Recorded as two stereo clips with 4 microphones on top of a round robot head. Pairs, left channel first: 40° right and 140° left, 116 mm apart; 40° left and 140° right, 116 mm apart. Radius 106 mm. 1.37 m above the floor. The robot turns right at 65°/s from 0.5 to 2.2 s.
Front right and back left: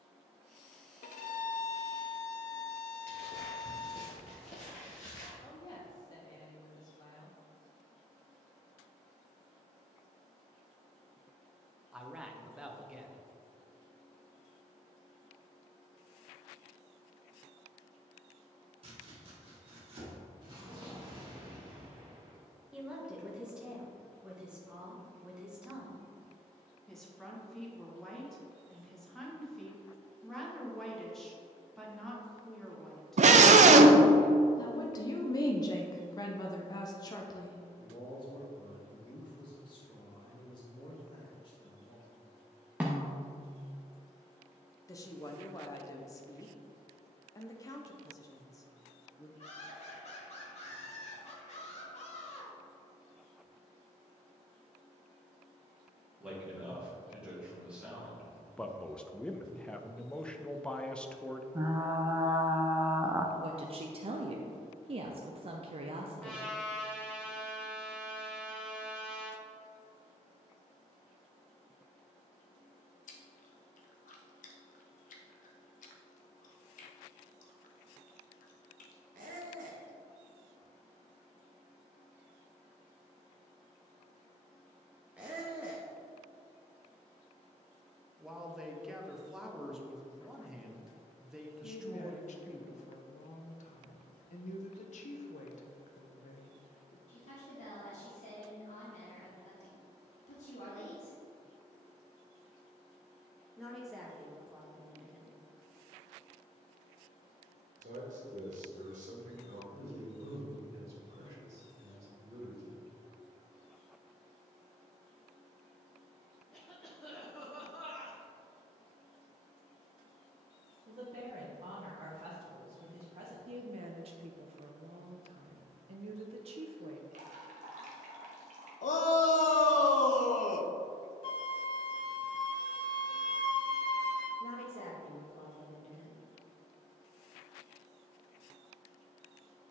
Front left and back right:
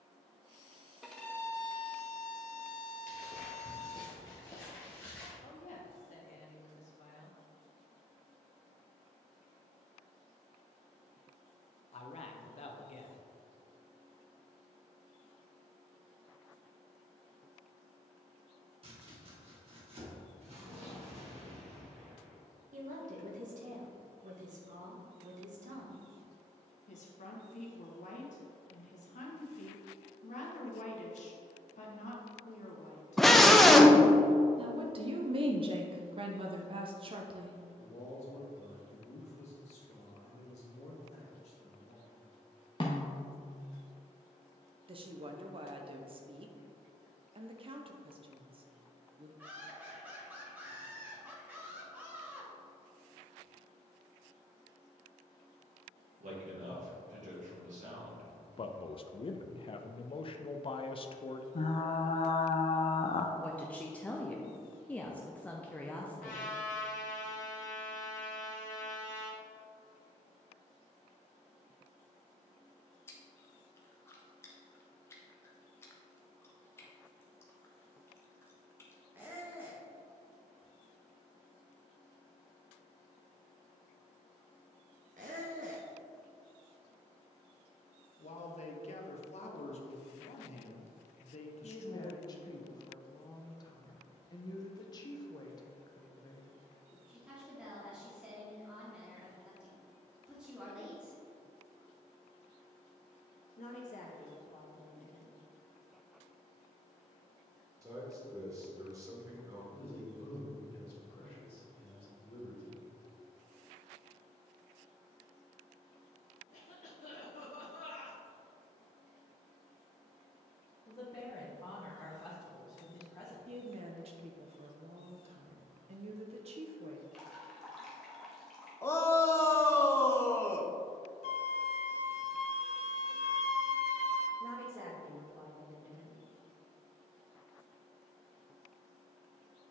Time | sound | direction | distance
1.0 | a violin | 55° right | 0.6 m
3.1 | footsteps | 30° left | 1.7 m
5.4 | a woman speaking | 20° left | 1.7 m
11.9 | a man speaking | 60° left | 0.8 m
18.8 | chopping | straight behind | 1.8 m
20.4 | an explosion | 170° right | 2.5 m
22.7 | a woman speaking | 135° right | 1.5 m
26.9 | a woman speaking | 45° left | 1.5 m
33.2 | a scream | 125° left | 0.7 m
34.6 | a woman speaking | 100° right | 0.6 m
37.8 | a man speaking | 10° left | 2.5 m
42.8 | a snare drum | 70° left | 0.6 m
44.9 | a woman speaking | 100° right | 0.9 m
49.4 | laughter | 70° right | 2 m
56.2 | a man speaking | 140° right | 2.5 m
58.6 | a man speaking | 40° left | 0.5 m
61.5 | frying | 75° left | 0.5 m
63.4 | a woman speaking | 115° left | 0.6 m
66.2 | a trumpet | 40° left | 0.9 m
73.1 | chewing | 30° right | 0.7 m
79.1 | a squeak | 145° left | 0.9 m
85.2 | a squeak | 145° right | 0.7 m
88.2 | a man speaking | 55° left | 1.0 m
91.6 | a woman speaking | 20° right | 0.8 m
97.1 | a woman speaking | 60° right | 2.0 m
103.6 | a woman speaking | 50° left | 1.6 m
107.8 | a man speaking | 155° left | 1.7 m
109.7 | a man speaking | 85° left | 2 m
116.5 | a cough | 40° left | 1.2 m
120.9 | a woman speaking | 100° left | 1.2 m
123.5 | a woman speaking | straight behind | 0.6 m
127.1 | dripping | 125° left | 0.8 m
128.8 | a shout | 30° right | 0.8 m
131.2 | a flute | 5° left | 0.5 m
134.4 | a woman speaking | 70° right | 2.0 m